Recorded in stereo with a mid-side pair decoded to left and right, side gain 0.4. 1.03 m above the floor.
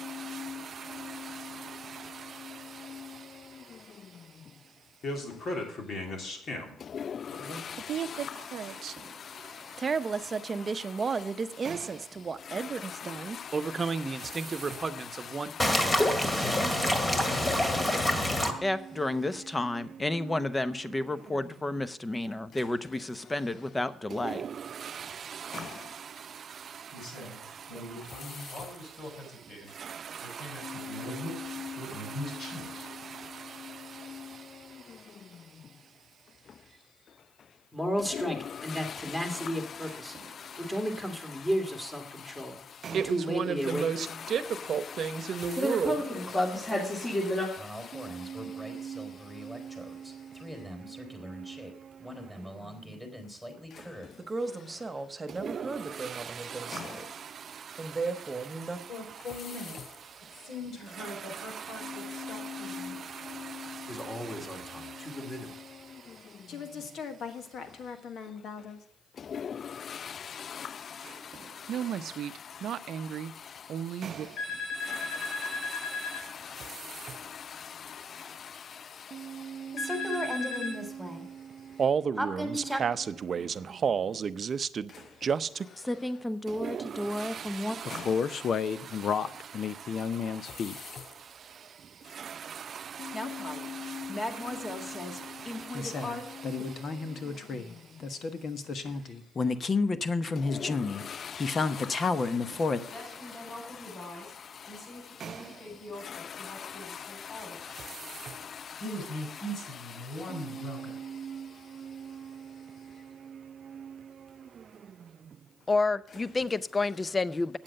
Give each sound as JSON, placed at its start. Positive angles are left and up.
{"t": 5.0, "sound": "a man speaking", "azimuth_deg": 60, "distance_m": 3.0}
{"t": 7.8, "sound": "a woman speaking", "azimuth_deg": -65, "distance_m": 0.6}
{"t": 9.8, "sound": "a woman speaking", "azimuth_deg": -40, "distance_m": 0.7}
{"t": 13.5, "sound": "a man speaking", "azimuth_deg": -35, "distance_m": 0.9}
{"t": 15.6, "sound": "a bird", "azimuth_deg": 25, "distance_m": 1.8}
{"t": 18.6, "sound": "a woman speaking", "azimuth_deg": 20, "distance_m": 0.8}
{"t": 26.9, "sound": "a man speaking", "azimuth_deg": 65, "distance_m": 8.5}
{"t": 28.5, "sound": "a man speaking", "azimuth_deg": 60, "distance_m": 8.0}
{"t": 30.7, "sound": "a man speaking", "azimuth_deg": 55, "distance_m": 7.0}
{"t": 37.7, "sound": "a man speaking", "azimuth_deg": 10, "distance_m": 3.0}
{"t": 42.9, "sound": "a woman speaking", "azimuth_deg": -60, "distance_m": 0.9}
{"t": 45.6, "sound": "a woman speaking", "azimuth_deg": 25, "distance_m": 3.5}
{"t": 47.5, "sound": "a man speaking", "azimuth_deg": 10, "distance_m": 3.5}
{"t": 54.2, "sound": "a woman speaking", "azimuth_deg": -25, "distance_m": 1.4}
{"t": 58.9, "sound": "a woman speaking", "azimuth_deg": 65, "distance_m": 4.0}
{"t": 63.9, "sound": "a man speaking", "azimuth_deg": 25, "distance_m": 3.0}
{"t": 66.5, "sound": "a woman speaking", "azimuth_deg": 65, "distance_m": 1.5}
{"t": 71.7, "sound": "a woman speaking", "azimuth_deg": -70, "distance_m": 0.6}
{"t": 74.4, "sound": "a phone ringing", "azimuth_deg": 70, "distance_m": 3.0}
{"t": 79.7, "sound": "a woman speaking", "azimuth_deg": 0, "distance_m": 3.0}
{"t": 81.8, "sound": "a man speaking", "azimuth_deg": -50, "distance_m": 0.6}
{"t": 85.8, "sound": "a woman speaking", "azimuth_deg": 15, "distance_m": 1.0}
{"t": 87.8, "sound": "a man speaking", "azimuth_deg": 60, "distance_m": 0.6}
{"t": 93.1, "sound": "a woman speaking", "azimuth_deg": 35, "distance_m": 2.0}
{"t": 95.7, "sound": "a man speaking", "azimuth_deg": 60, "distance_m": 1.4}
{"t": 99.3, "sound": "a man speaking", "azimuth_deg": 40, "distance_m": 0.9}
{"t": 102.9, "sound": "a woman speaking", "azimuth_deg": 65, "distance_m": 8.5}
{"t": 108.8, "sound": "a man speaking", "azimuth_deg": 60, "distance_m": 8.0}
{"t": 115.7, "sound": "a woman speaking", "azimuth_deg": 30, "distance_m": 0.5}